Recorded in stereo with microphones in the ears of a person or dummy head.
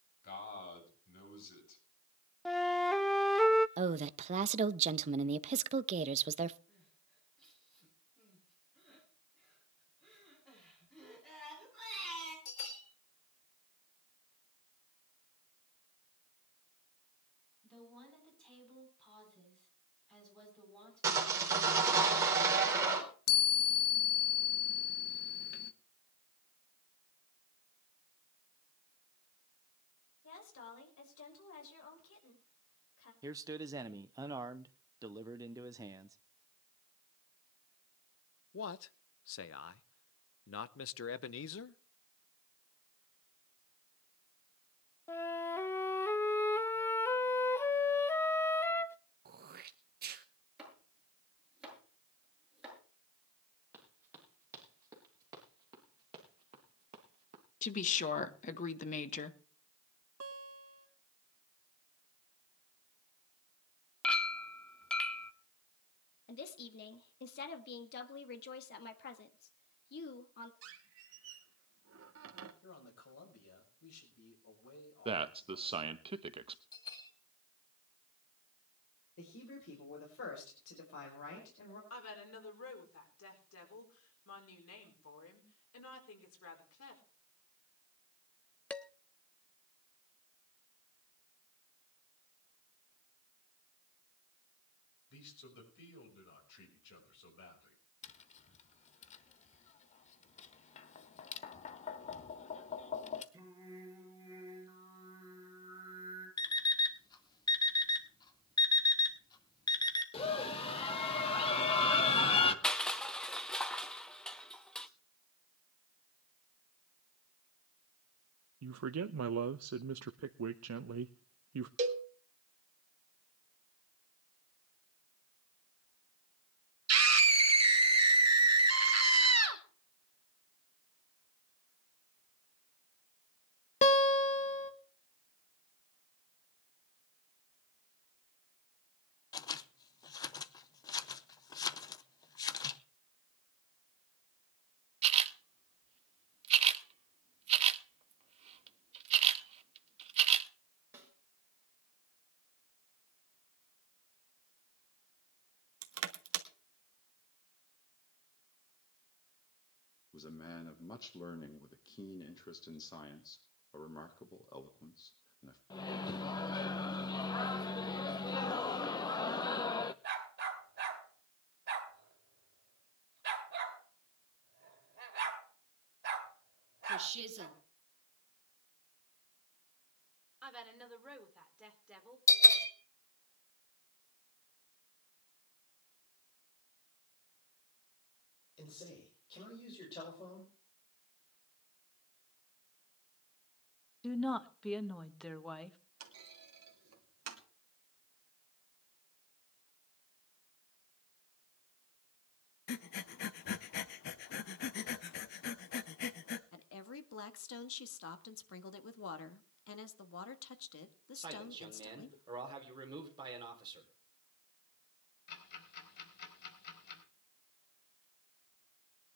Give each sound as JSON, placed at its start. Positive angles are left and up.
{"t": 0.2, "sound": "a man speaking", "side_deg": 50, "distance_m": 7.5}
{"t": 2.5, "sound": "a flute", "side_deg": 0, "distance_m": 0.6}
{"t": 3.8, "sound": "a woman speaking", "side_deg": -35, "distance_m": 0.7}
{"t": 6.7, "sound": "crying", "side_deg": 5, "distance_m": 8.5}
{"t": 12.4, "sound": "a bell", "side_deg": 60, "distance_m": 3.5}
{"t": 17.6, "sound": "a woman speaking", "side_deg": 5, "distance_m": 9.5}
{"t": 21.0, "sound": "sawing", "side_deg": -15, "distance_m": 4.0}
{"t": 23.3, "sound": "a chime", "side_deg": 50, "distance_m": 1.1}
{"t": 30.2, "sound": "a woman speaking", "side_deg": 80, "distance_m": 5.5}
{"t": 33.2, "sound": "a man speaking", "side_deg": -20, "distance_m": 0.5}
{"t": 38.5, "sound": "a man speaking", "side_deg": 65, "distance_m": 0.7}
{"t": 45.1, "sound": "a flute", "side_deg": 10, "distance_m": 0.6}
{"t": 49.2, "sound": "throat clearing", "side_deg": -45, "distance_m": 0.6}
{"t": 50.6, "sound": "chopping", "side_deg": -5, "distance_m": 9.0}
{"t": 53.7, "sound": "running footsteps", "side_deg": -10, "distance_m": 6.0}
{"t": 57.6, "sound": "a woman speaking", "side_deg": 40, "distance_m": 1.4}
{"t": 60.2, "sound": "a guitar", "side_deg": -80, "distance_m": 2.5}
{"t": 64.0, "sound": "a clink", "side_deg": 5, "distance_m": 1.4}
{"t": 66.3, "sound": "a woman speaking", "side_deg": 55, "distance_m": 1.5}
{"t": 70.6, "sound": "a squeak", "side_deg": -75, "distance_m": 1.5}
{"t": 72.6, "sound": "a man speaking", "side_deg": 90, "distance_m": 5.5}
{"t": 75.0, "sound": "a man speaking", "side_deg": -30, "distance_m": 1.1}
{"t": 76.7, "sound": "a bell", "side_deg": 20, "distance_m": 2.0}
{"t": 79.2, "sound": "a man speaking", "side_deg": 75, "distance_m": 4.0}
{"t": 81.9, "sound": "a woman speaking", "side_deg": 85, "distance_m": 4.5}
{"t": 88.7, "sound": "dishes clattering", "side_deg": 5, "distance_m": 0.6}
{"t": 95.1, "sound": "a man speaking", "side_deg": 70, "distance_m": 5.5}
{"t": 98.0, "sound": "tapping", "side_deg": 40, "distance_m": 1.2}
{"t": 103.3, "sound": "singing", "side_deg": -15, "distance_m": 7.5}
{"t": 106.4, "sound": "an alarm clock", "side_deg": 25, "distance_m": 1.6}
{"t": 110.1, "sound": "a scream", "side_deg": 30, "distance_m": 1.9}
{"t": 112.6, "sound": "crushing", "side_deg": 5, "distance_m": 1.0}
{"t": 118.6, "sound": "a man speaking", "side_deg": -80, "distance_m": 0.6}
{"t": 121.8, "sound": "a cowbell", "side_deg": -40, "distance_m": 1.8}
{"t": 126.9, "sound": "a scream", "side_deg": -75, "distance_m": 1.3}
{"t": 133.8, "sound": "a guitar", "side_deg": 30, "distance_m": 1.0}
{"t": 139.3, "sound": "scissors", "side_deg": 20, "distance_m": 0.7}
{"t": 145.0, "sound": "a camera shutter", "side_deg": -30, "distance_m": 0.8}
{"t": 150.9, "sound": "a snare drum", "side_deg": -15, "distance_m": 5.5}
{"t": 155.8, "sound": "crushing", "side_deg": -85, "distance_m": 1.2}
{"t": 160.1, "sound": "a man speaking", "side_deg": 20, "distance_m": 1.5}
{"t": 165.7, "sound": "a microwave", "side_deg": 20, "distance_m": 0.7}
{"t": 170.0, "sound": "a dog barking", "side_deg": -55, "distance_m": 3.0}
{"t": 176.9, "sound": "a woman speaking", "side_deg": -35, "distance_m": 3.0}
{"t": 180.4, "sound": "a woman speaking", "side_deg": -5, "distance_m": 3.0}
{"t": 182.3, "sound": "a bell", "side_deg": 15, "distance_m": 1.3}
{"t": 188.6, "sound": "a man speaking", "side_deg": 30, "distance_m": 5.5}
{"t": 194.0, "sound": "a woman speaking", "side_deg": 5, "distance_m": 1.1}
{"t": 196.0, "sound": "a clunk", "side_deg": -75, "distance_m": 1.8}
{"t": 202.7, "sound": "breathing", "side_deg": 50, "distance_m": 0.8}
{"t": 206.5, "sound": "a woman speaking", "side_deg": 80, "distance_m": 1.4}
{"t": 211.2, "sound": "a man speaking", "side_deg": -25, "distance_m": 3.5}
{"t": 215.3, "sound": "ticking", "side_deg": 55, "distance_m": 4.0}